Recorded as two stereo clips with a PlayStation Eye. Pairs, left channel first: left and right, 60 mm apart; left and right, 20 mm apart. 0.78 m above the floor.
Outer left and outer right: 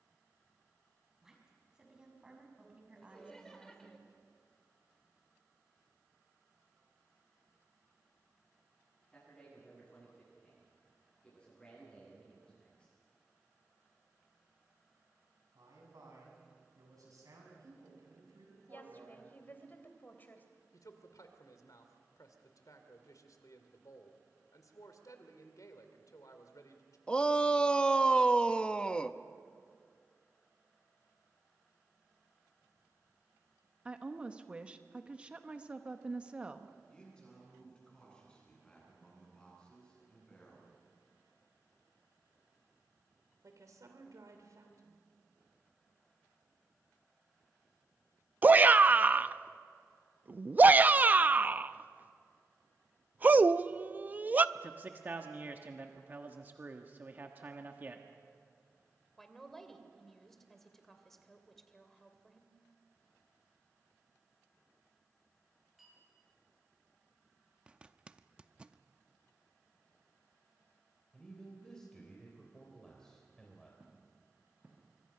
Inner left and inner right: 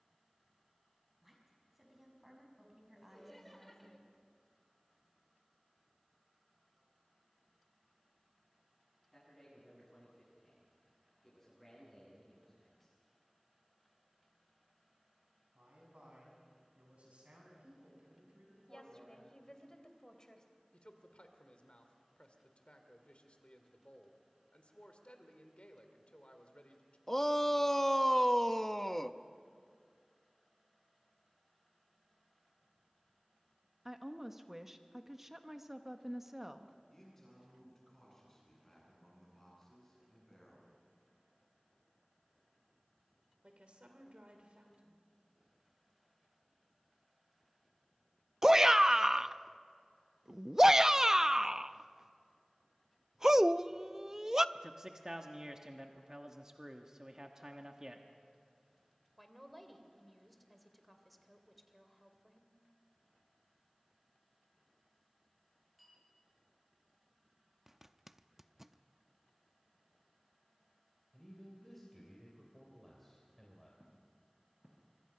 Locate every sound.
1.2 s a woman speaking: 10° right (ahead or behind), 5 m; by 4.0 s 25° right (ahead or behind), 4.5 m
3.0 s laughter: 10° left (ahead or behind), 2 m
9.1 s a man speaking: 15° left (ahead or behind), 8.5 m
15.6 s a man speaking: 75° right (ahead or behind), 8 m
18.7 s a woman speaking: 30° left (ahead or behind), 3 m
20.7 s a man speaking: 70° left (ahead or behind), 2.5 m
27.1 s a shout: 15° left (ahead or behind), 0.8 m
33.9 s a woman speaking: 20° right (ahead or behind), 1.1 m
36.9 s a man speaking: 15° left (ahead or behind), 9.5 m
43.4 s a woman speaking: 65° right (ahead or behind), 2.5 m
48.4 s a shout: 30° right (ahead or behind), 0.5 m
54.5 s a man speaking: 30° right (ahead or behind), 1.2 m
59.2 s a woman speaking: 5° left (ahead or behind), 2.5 m
65.8 s a clink: 5° right (ahead or behind), 9.5 m
67.7 s a zipper: 15° right (ahead or behind), 0.6 m
71.1 s a man speaking: 10° left (ahead or behind), 3 m
73.8 s footsteps: 15° right (ahead or behind), 4.5 m; by 74.9 s 20° right (ahead or behind), 3.5 m